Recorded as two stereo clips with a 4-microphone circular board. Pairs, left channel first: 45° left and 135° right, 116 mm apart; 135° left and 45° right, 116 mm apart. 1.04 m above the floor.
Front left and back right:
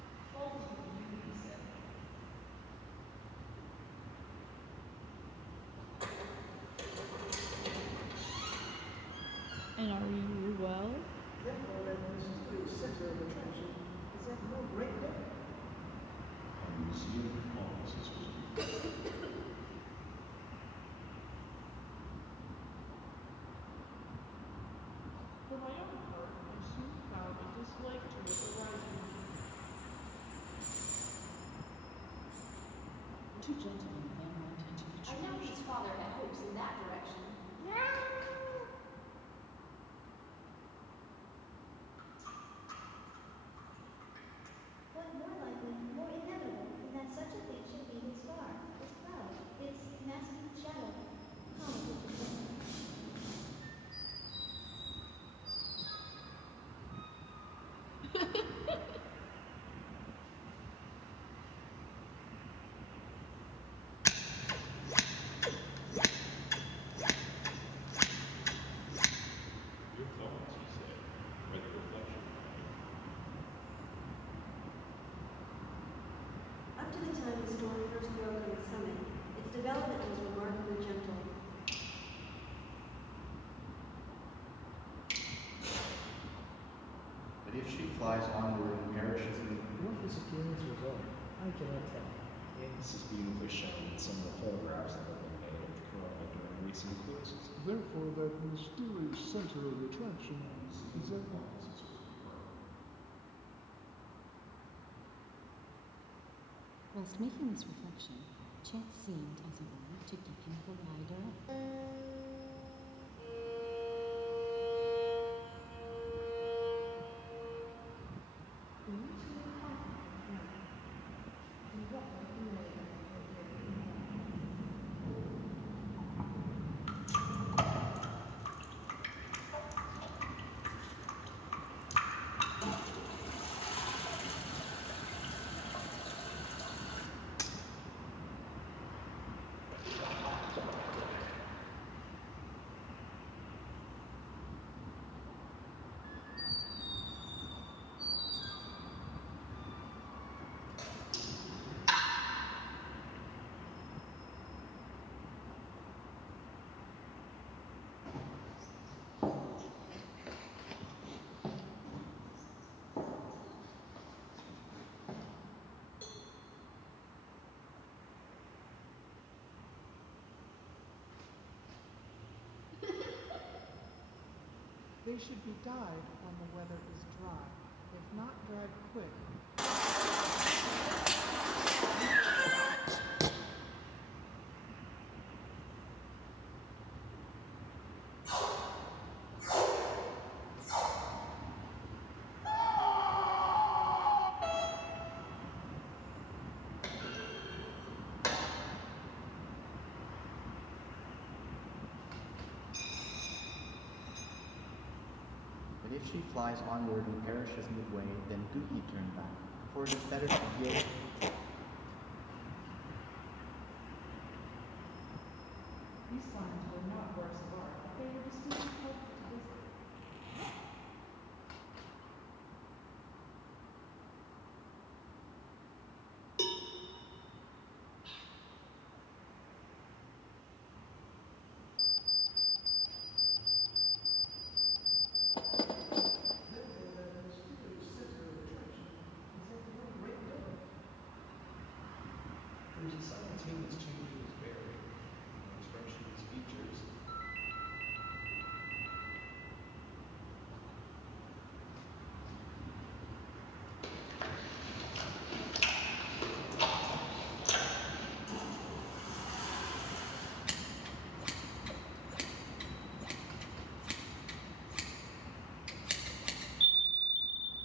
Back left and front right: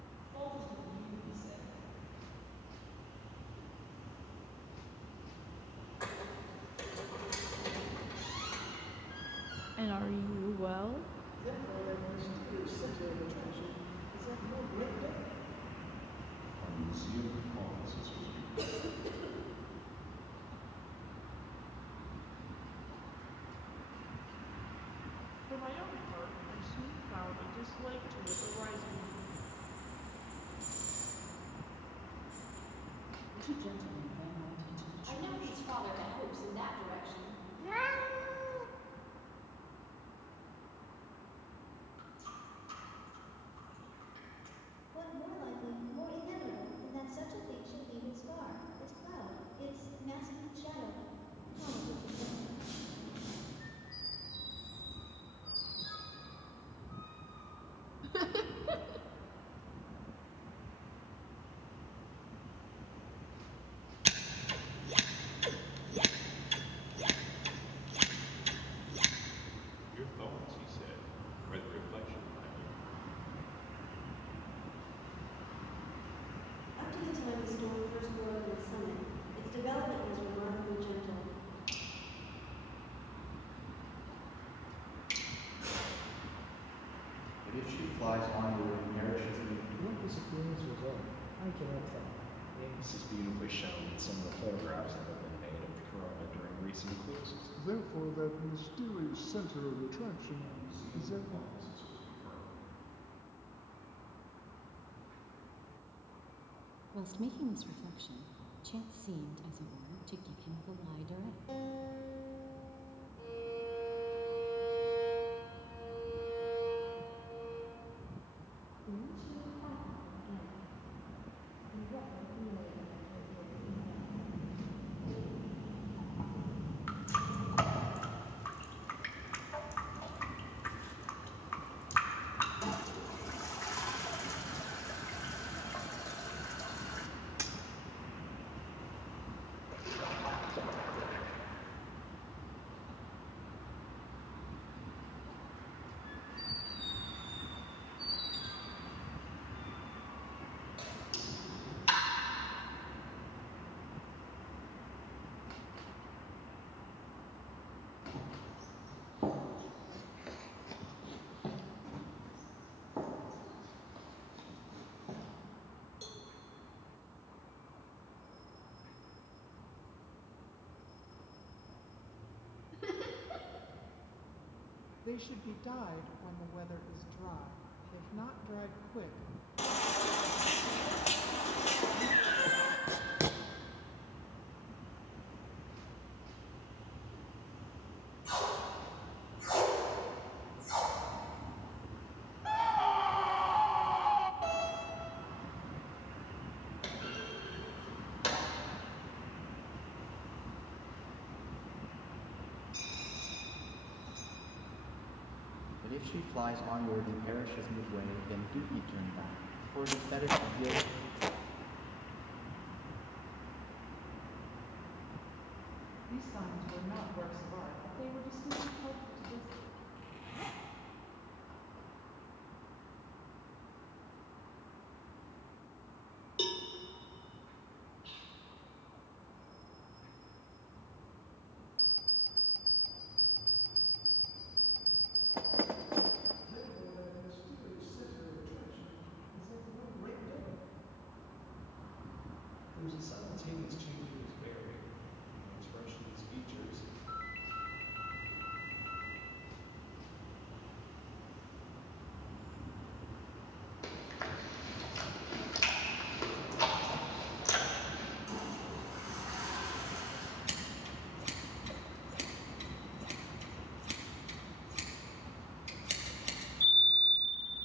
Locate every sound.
0.2 s a woman speaking: 35° right, 3.5 m
6.0 s a squeak: 170° right, 2.5 m
9.8 s a woman speaking: 120° right, 0.5 m
11.4 s a man speaking: 25° right, 4.5 m
16.6 s a man speaking: 15° left, 4.5 m
18.6 s a cough: 55° right, 3.5 m
25.5 s a woman speaking: 45° left, 1.3 m
28.3 s dishes clattering: 120° left, 6.5 m
33.3 s a woman speaking: 20° left, 1.9 m
35.1 s a woman speaking: 10° right, 2.5 m
37.6 s a cat meowing: 45° left, 1.1 m
42.0 s a running tap: 10° right, 4.5 m
44.9 s a woman speaking: 155° left, 4.5 m
51.4 s footsteps: 95° left, 4.5 m; by 53.5 s 110° left, 5 m
53.6 s a squeak: 165° right, 3 m
58.0 s laughter: 10° left, 0.8 m
64.0 s scissors: 20° right, 0.6 m
69.9 s a man speaking: 45° left, 2.5 m
76.8 s a woman speaking: 125° left, 3.5 m
81.7 s dripping: 170° right, 2.0 m
85.6 s tearing paper: 20° left, 3 m
87.5 s a man speaking: 140° left, 5.5 m
89.8 s a man speaking: 25° right, 1.1 m
92.8 s a man speaking: 55° left, 1.9 m
97.6 s a man speaking: 165° right, 0.9 m
100.4 s a man speaking: 30° left, 6 m
106.9 s a woman speaking: 85° right, 0.8 m
111.5 s a guitar: 170° left, 1.5 m
113.2 s a violin: 75° left, 3.5 m
118.9 s a woman speaking: 120° left, 1.8 m
123.5 s breathing: 145° left, 2 m
126.9 s a running tap: 65° left, 1.1 m
132.6 s a toilet flushing: 70° left, 1.1 m
137.4 s a dropped coin: 5° left, 0.7 m
139.7 s a splash: 165° right, 1.5 m
146.0 s a squeak: 5° right, 2.5 m
151.1 s a pop: 165° left, 4 m
158.1 s running footsteps: 45° right, 3.5 m; by 161.6 s 140° left, 2 m
161.8 s running footsteps: 45° left, 4.5 m; by 165.3 s 35° right, 3.5 m
166.0 s a cowbell: 30° right, 1.6 m
172.7 s laughter: 155° right, 2.5 m
175.0 s a woman speaking: straight behind, 0.9 m
179.6 s a baby crying: 140° left, 0.8 m
182.9 s writing: 95° right, 0.5 m
188.2 s tape being pulled: 90° left, 4.5 m
192.4 s a scream: 50° left, 0.6 m
194.4 s a doorbell: 35° right, 3 m
196.8 s a clunk: 105° left, 2.5 m
202.7 s a dropped coin: straight ahead, 7.5 m
205.8 s a man speaking: 85° right, 1.2 m
209.9 s tape being pulled: 45° left, 0.5 m
216.1 s a woman speaking: 55° left, 1.6 m
218.5 s crushing: 175° right, 0.9 m
220.0 s a zipper: 155° right, 1.9 m
226.4 s a cowbell: 105° left, 1.1 m
228.0 s whispering: 55° right, 2.5 m
231.8 s an alarm clock: 20° left, 0.6 m
236.4 s a man speaking: 120° left, 7 m
242.7 s a man speaking: 125° left, 3.5 m
247.1 s a ringtone: 25° left, 1.2 m
253.8 s chewing: 75° left, 1.8 m
258.3 s a toilet flushing: 15° left, 4 m
260.5 s scissors: 55° right, 1.4 m
266.6 s a fire alarm: 160° right, 2.5 m